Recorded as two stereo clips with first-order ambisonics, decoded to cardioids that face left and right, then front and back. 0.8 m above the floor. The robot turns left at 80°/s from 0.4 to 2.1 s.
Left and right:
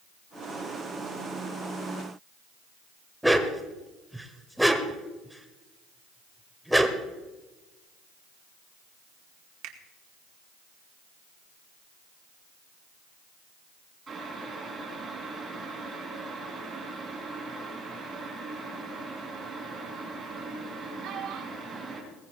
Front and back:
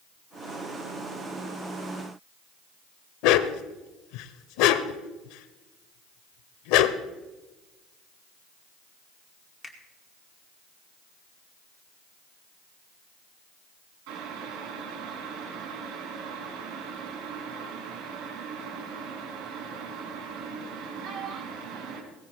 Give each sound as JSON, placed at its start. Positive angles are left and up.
{"t": 3.2, "sound": "a dog barking", "azimuth_deg": 0, "distance_m": 1.0}
{"t": 9.6, "sound": "a finger snap", "azimuth_deg": -80, "distance_m": 2.0}
{"t": 14.1, "sound": "boiling", "azimuth_deg": -165, "distance_m": 4.0}
{"t": 21.0, "sound": "a child speaking", "azimuth_deg": -135, "distance_m": 4.5}